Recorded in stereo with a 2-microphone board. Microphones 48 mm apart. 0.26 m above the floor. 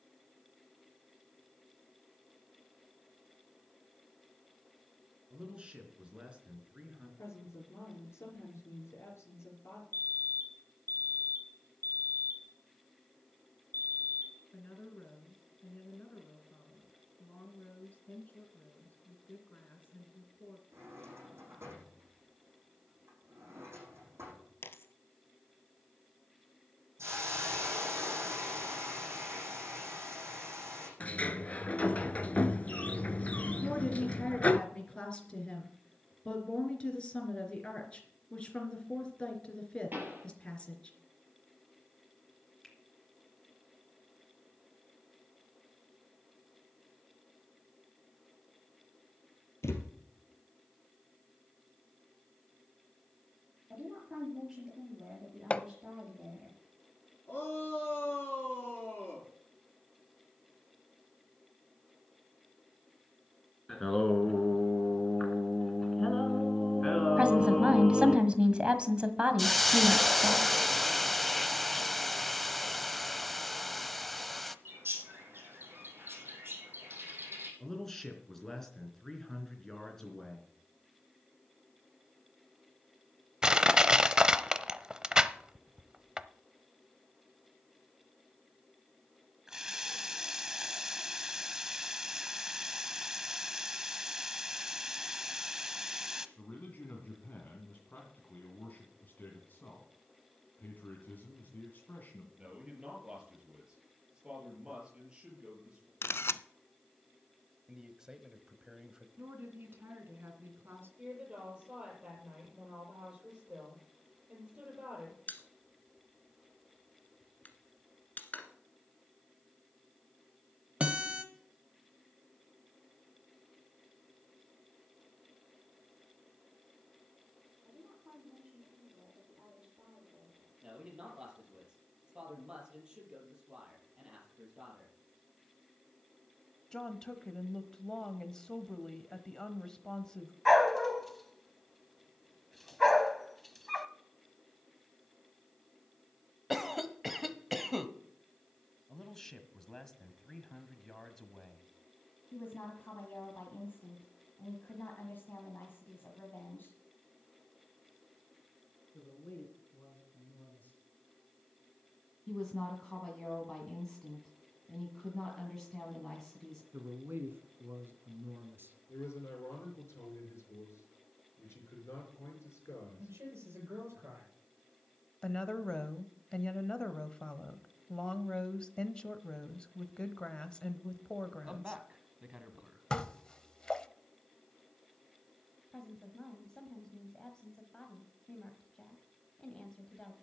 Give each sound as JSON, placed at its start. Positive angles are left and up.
{"t": 5.3, "sound": "a man speaking", "side_deg": -25, "distance_m": 3.5}
{"t": 7.2, "sound": "a woman speaking", "side_deg": 70, "distance_m": 4.5}
{"t": 9.9, "sound": "a fire alarm", "side_deg": 55, "distance_m": 4.0}
{"t": 14.5, "sound": "a woman speaking", "side_deg": 45, "distance_m": 4.0}
{"t": 20.7, "sound": "a drawer", "side_deg": -65, "distance_m": 7.0}
{"t": 24.6, "sound": "a dropped coin", "side_deg": 60, "distance_m": 0.6}
{"t": 27.0, "sound": "a hiss", "side_deg": -70, "distance_m": 6.5}
{"t": 31.0, "sound": "a sliding door", "side_deg": 35, "distance_m": 0.7}
{"t": 33.6, "sound": "a woman speaking", "side_deg": 20, "distance_m": 3.5}
{"t": 39.9, "sound": "a pop", "side_deg": -45, "distance_m": 5.0}
{"t": 42.6, "sound": "a finger snap", "side_deg": 5, "distance_m": 4.0}
{"t": 49.6, "sound": "a thud", "side_deg": 85, "distance_m": 2.5}
{"t": 53.7, "sound": "a woman speaking", "side_deg": -15, "distance_m": 5.5}
{"t": 55.5, "sound": "hammering", "side_deg": 25, "distance_m": 0.6}
{"t": 57.3, "sound": "a shout", "side_deg": 50, "distance_m": 4.0}
{"t": 63.7, "sound": "singing", "side_deg": 15, "distance_m": 2.0}
{"t": 67.2, "sound": "a woman speaking", "side_deg": -25, "distance_m": 1.6}
{"t": 69.4, "sound": "a hiss", "side_deg": 5, "distance_m": 0.8}
{"t": 74.7, "sound": "a bird", "side_deg": -55, "distance_m": 3.5}
{"t": 77.6, "sound": "a man speaking", "side_deg": 10, "distance_m": 3.5}
{"t": 83.4, "sound": "crushing", "side_deg": -15, "distance_m": 0.6}
{"t": 89.5, "sound": "a running tap", "side_deg": -10, "distance_m": 0.9}
{"t": 96.4, "sound": "a man speaking", "side_deg": 40, "distance_m": 2.5}
{"t": 102.4, "sound": "a man speaking", "side_deg": -20, "distance_m": 6.0}
{"t": 106.0, "sound": "a camera shutter", "side_deg": 65, "distance_m": 0.6}
{"t": 107.7, "sound": "a man speaking", "side_deg": -15, "distance_m": 1.1}
{"t": 109.2, "sound": "a woman speaking", "side_deg": -55, "distance_m": 3.5}
{"t": 111.0, "sound": "a woman speaking", "side_deg": -25, "distance_m": 8.0}
{"t": 115.3, "sound": "a pop", "side_deg": 40, "distance_m": 1.5}
{"t": 120.8, "sound": "a guitar", "side_deg": -30, "distance_m": 1.4}
{"t": 127.7, "sound": "a woman speaking", "side_deg": -25, "distance_m": 7.5}
{"t": 130.6, "sound": "a man speaking", "side_deg": -20, "distance_m": 5.5}
{"t": 136.7, "sound": "a woman speaking", "side_deg": 15, "distance_m": 0.9}
{"t": 140.4, "sound": "a dog barking", "side_deg": 5, "distance_m": 0.7}
{"t": 146.5, "sound": "a cough", "side_deg": 0, "distance_m": 1.1}
{"t": 148.9, "sound": "a man speaking", "side_deg": 10, "distance_m": 1.5}
{"t": 152.3, "sound": "a woman speaking", "side_deg": 50, "distance_m": 2.0}
{"t": 158.9, "sound": "a man speaking", "side_deg": 40, "distance_m": 3.0}
{"t": 162.3, "sound": "a woman speaking", "side_deg": 10, "distance_m": 1.9}
{"t": 166.7, "sound": "a man speaking", "side_deg": -55, "distance_m": 2.0}
{"t": 168.9, "sound": "a man speaking", "side_deg": 70, "distance_m": 5.0}
{"t": 173.0, "sound": "a man speaking", "side_deg": -65, "distance_m": 7.0}
{"t": 175.2, "sound": "a woman speaking", "side_deg": 20, "distance_m": 0.9}
{"t": 181.4, "sound": "a man speaking", "side_deg": -20, "distance_m": 1.5}
{"t": 182.9, "sound": "dishes clattering", "side_deg": 20, "distance_m": 0.6}
{"t": 185.7, "sound": "a woman speaking", "side_deg": 15, "distance_m": 1.7}